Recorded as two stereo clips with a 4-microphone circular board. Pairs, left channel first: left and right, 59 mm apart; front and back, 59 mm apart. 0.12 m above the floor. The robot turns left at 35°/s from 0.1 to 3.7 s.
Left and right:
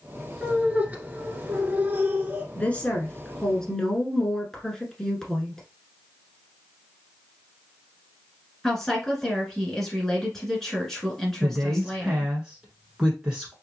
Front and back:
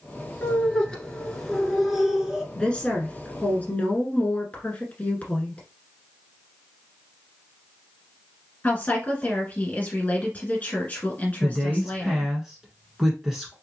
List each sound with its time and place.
0.4 s laughter: 45° right, 1.3 m; by 2.5 s 120° right, 1.3 m
2.5 s a woman speaking: 60° left, 1.3 m; by 5.6 s 15° left, 1.3 m
8.6 s a woman speaking: 10° left, 1.8 m
11.4 s a woman speaking: 115° right, 1.1 m